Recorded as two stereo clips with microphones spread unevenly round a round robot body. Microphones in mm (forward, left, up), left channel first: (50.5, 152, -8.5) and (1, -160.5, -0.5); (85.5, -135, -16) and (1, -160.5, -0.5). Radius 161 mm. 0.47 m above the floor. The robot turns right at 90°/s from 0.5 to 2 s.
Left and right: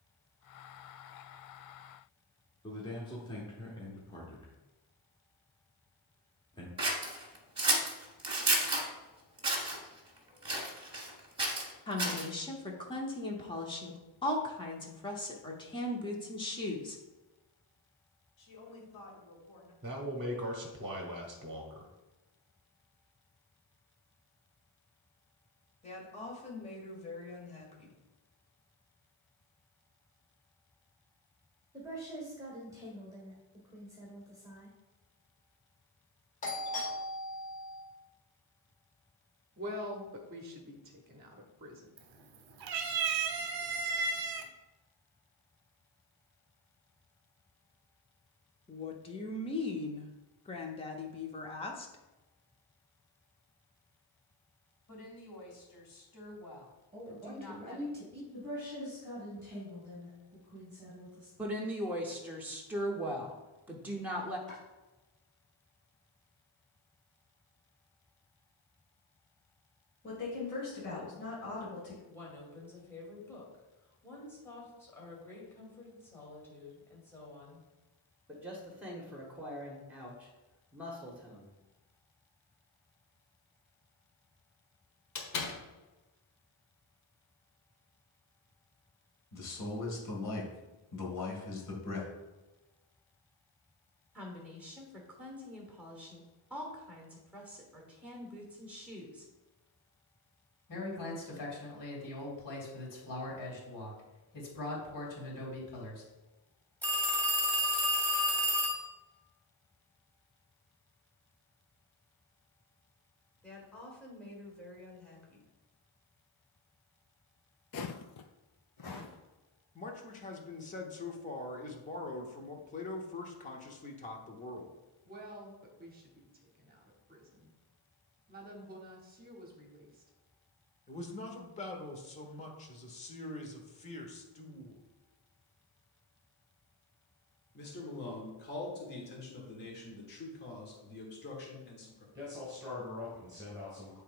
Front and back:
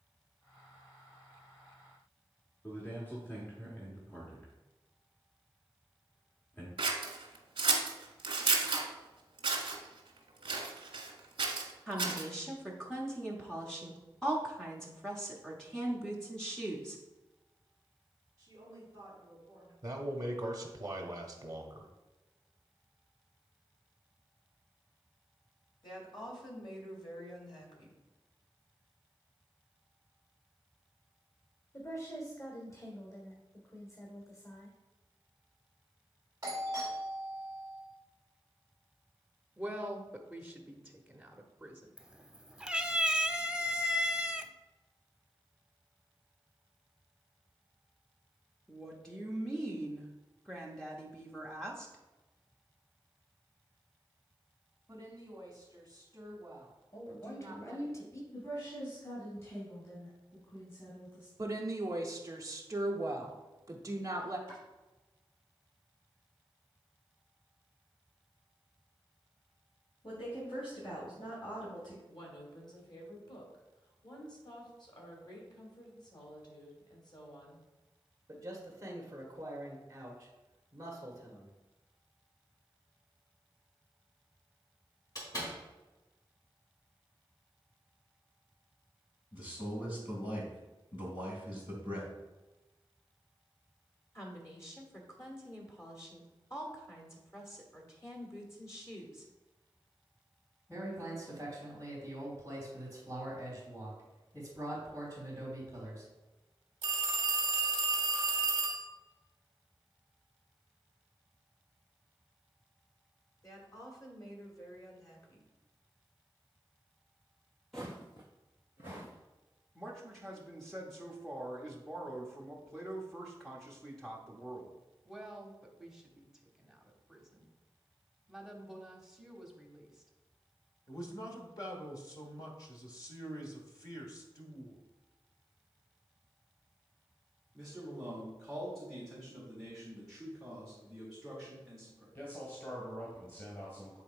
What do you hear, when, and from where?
2.6 s a man speaking: 25° left, 1.3 m
6.8 s scissors: 175° right, 1.3 m
11.9 s a woman speaking: 55° left, 1.0 m
18.4 s a woman speaking: 90° left, 2.5 m
19.8 s a man speaking: 135° right, 1.0 m
25.8 s a woman speaking: 15° left, 2 m
31.7 s a woman speaking: 20° right, 1.5 m
36.4 s a doorbell: 135° left, 1.5 m
39.6 s a woman speaking: 75° right, 0.9 m
42.0 s a cat meowing: 80° right, 0.8 m
48.7 s a woman speaking: 60° left, 0.7 m
54.9 s a woman speaking: 115° left, 2.5 m
56.9 s a woman speaking: 30° right, 3 m
58.3 s a woman speaking: 15° right, 3.5 m
61.4 s a woman speaking: straight behind, 0.8 m
64.5 s chopping: 10° right, 3.5 m
70.0 s a woman speaking: 30° left, 2 m
72.1 s a woman speaking: straight ahead, 2.5 m
78.3 s a man speaking: straight behind, 1.4 m
85.2 s a door slam: 65° left, 1.3 m
89.3 s a man speaking: 50° left, 2 m
94.2 s a woman speaking: 15° right, 1.4 m
100.7 s a man speaking: 90° left, 2.5 m
106.8 s a phone ringing: 165° left, 1.4 m
113.4 s a woman speaking: 5° right, 1.8 m
117.7 s footsteps: 110° left, 0.6 m; by 119.2 s 60° left, 2 m
119.8 s a man speaking: 80° left, 0.8 m
125.0 s a woman speaking: 70° right, 1.2 m
130.9 s a man speaking: 20° left, 1.2 m
137.6 s a man speaking: 95° left, 1.5 m
142.2 s a man speaking: 20° right, 2.5 m